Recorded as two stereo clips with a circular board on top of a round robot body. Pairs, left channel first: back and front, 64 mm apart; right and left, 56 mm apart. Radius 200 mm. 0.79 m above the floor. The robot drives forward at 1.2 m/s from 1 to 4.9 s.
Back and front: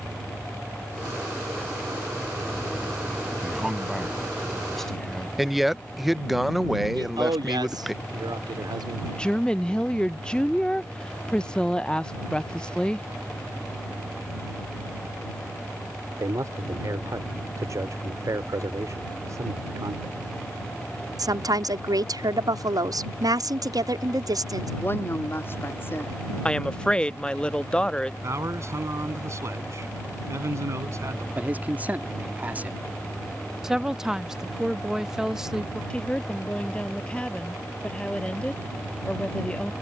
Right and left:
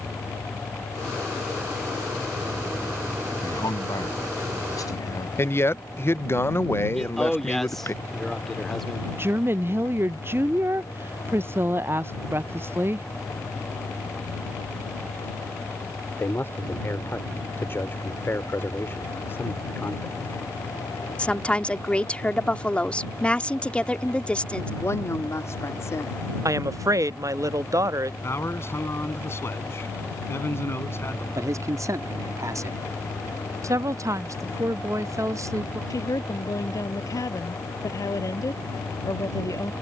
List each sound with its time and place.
3.4 s a man speaking: 85° right; by 5.3 s 100° right
5.4 s a man speaking: 90° right
6.9 s a man speaking: 5° right
9.2 s a woman speaking: 105° left
16.1 s a man speaking: 40° right
21.2 s a woman speaking: 20° right
24.8 s a woman speaking: 125° right
26.4 s a woman speaking: 105° left
28.2 s a man speaking: 50° right
31.4 s a man speaking: 65° left
33.6 s a woman speaking: 80° left
35.9 s a woman speaking: 105° right